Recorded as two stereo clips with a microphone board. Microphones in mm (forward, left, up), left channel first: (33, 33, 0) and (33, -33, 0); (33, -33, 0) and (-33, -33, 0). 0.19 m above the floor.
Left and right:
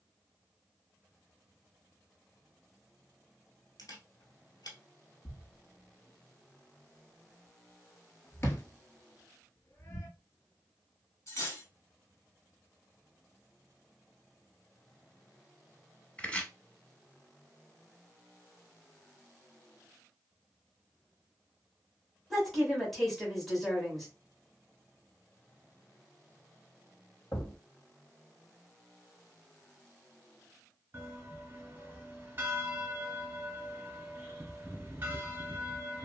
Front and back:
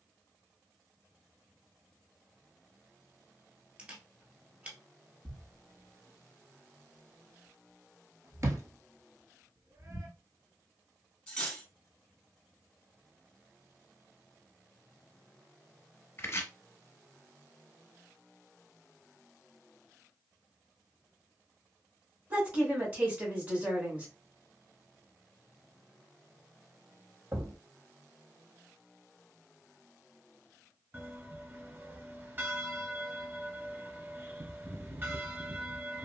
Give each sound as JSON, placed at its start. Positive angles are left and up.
{"t": 3.8, "sound": "a camera shutter", "azimuth_deg": 105, "distance_m": 0.9}
{"t": 5.2, "sound": "a thud", "azimuth_deg": 140, "distance_m": 0.8}
{"t": 11.3, "sound": "cutlery clinking", "azimuth_deg": 70, "distance_m": 1.2}
{"t": 16.2, "sound": "chopping", "azimuth_deg": 25, "distance_m": 0.8}
{"t": 22.3, "sound": "a woman speaking", "azimuth_deg": 180, "distance_m": 1.5}
{"t": 27.3, "sound": "a thud", "azimuth_deg": 140, "distance_m": 1.2}
{"t": 30.9, "sound": "a bell", "azimuth_deg": -135, "distance_m": 0.8}